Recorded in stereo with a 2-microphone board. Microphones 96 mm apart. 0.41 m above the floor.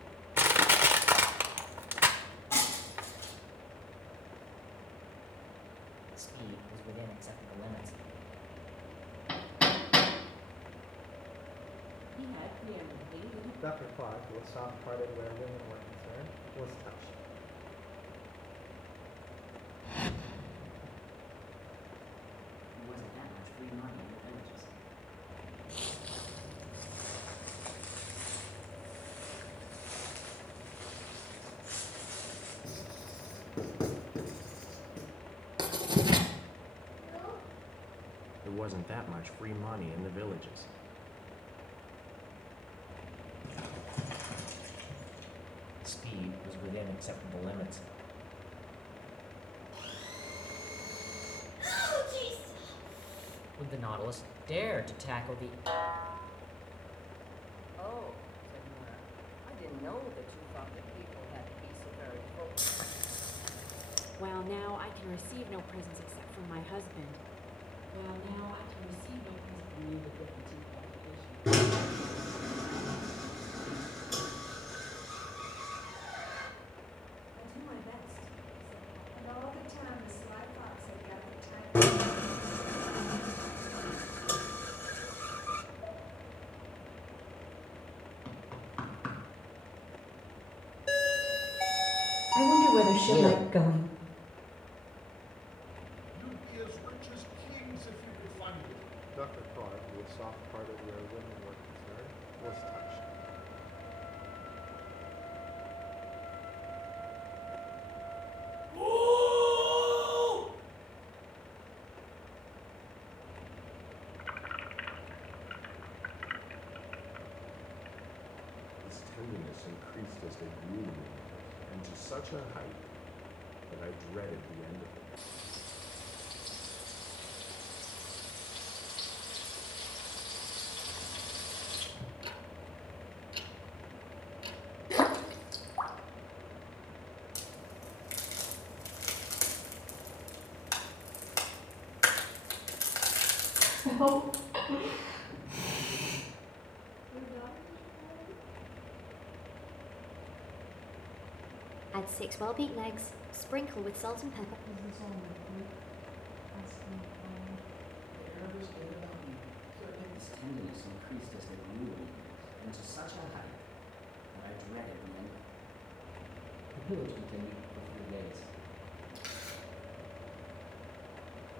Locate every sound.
0.4 s crushing: 20° right (ahead or behind), 0.9 m
2.5 s breaking glass: 25° left (ahead or behind), 6 m
6.1 s a man speaking: 35° right (ahead or behind), 1.8 m
9.3 s hammering: 10° left (ahead or behind), 2.5 m
12.2 s a woman speaking: 55° right (ahead or behind), 4 m
13.6 s a man speaking: 35° left (ahead or behind), 0.9 m
19.8 s a whoosh: 15° left (ahead or behind), 0.6 m
22.8 s a man speaking: 40° left (ahead or behind), 5 m
25.7 s footsteps: 10° left (ahead or behind), 0.7 m; by 32.5 s 15° left (ahead or behind), 4.5 m
32.6 s writing: 45° left (ahead or behind), 3.5 m
35.6 s writing: 50° right (ahead or behind), 1.7 m
37.0 s a child speaking: 45° left (ahead or behind), 1.3 m
38.5 s a man speaking: 20° right (ahead or behind), 0.8 m
43.4 s crumpling: 25° left (ahead or behind), 2.5 m
45.8 s a man speaking: 50° left (ahead or behind), 2.0 m
49.7 s a blender: 45° right (ahead or behind), 4 m
51.5 s a shout: 60° left (ahead or behind), 5 m
53.6 s a man speaking: centre (ahead or behind), 1.2 m
55.7 s a snare drum: 60° right (ahead or behind), 1.9 m
57.8 s a woman speaking: 20° left (ahead or behind), 1.3 m
62.6 s frying: 50° left (ahead or behind), 0.6 m
64.2 s a woman speaking: 20° left (ahead or behind), 0.8 m
67.9 s a woman speaking: 60° right (ahead or behind), 4.5 m
69.7 s a man speaking: 55° left (ahead or behind), 6 m
71.5 s a drill: centre (ahead or behind), 3.5 m
77.4 s a woman speaking: 45° left (ahead or behind), 2 m
79.1 s a woman speaking: 70° left (ahead or behind), 5.5 m
81.8 s a drill: 20° left (ahead or behind), 0.7 m
85.8 s dishes clattering: 60° left (ahead or behind), 5.5 m
88.2 s knocking: 10° left (ahead or behind), 3.5 m
90.9 s a doorbell: 5° left (ahead or behind), 1.2 m
92.3 s a woman speaking: 20° left (ahead or behind), 1.6 m
96.2 s a man speaking: 50° left (ahead or behind), 2 m
99.2 s a man speaking: centre (ahead or behind), 0.8 m
102.4 s a trumpet: 35° right (ahead or behind), 1.9 m
108.7 s a scream: 60° right (ahead or behind), 2 m
114.2 s keys jangling: 10° left (ahead or behind), 0.6 m
118.8 s a man speaking: 30° left (ahead or behind), 1.0 m
125.2 s frying: 65° left (ahead or behind), 8 m
131.9 s ticking: 65° right (ahead or behind), 1.2 m
134.9 s a splash: 45° left (ahead or behind), 1.6 m
137.3 s a crack: 35° left (ahead or behind), 2.5 m
143.6 s laughter: 20° right (ahead or behind), 3.5 m
147.1 s a woman speaking: 60° left (ahead or behind), 6.5 m
151.9 s a woman speaking: 15° left (ahead or behind), 0.7 m
154.7 s a woman speaking: 35° right (ahead or behind), 2.5 m
158.2 s a man speaking: 40° right (ahead or behind), 7.5 m
160.1 s a man speaking: 55° right (ahead or behind), 3.5 m
166.8 s a man speaking: 35° right (ahead or behind), 2.5 m
169.2 s a camera shutter: 10° right (ahead or behind), 5.5 m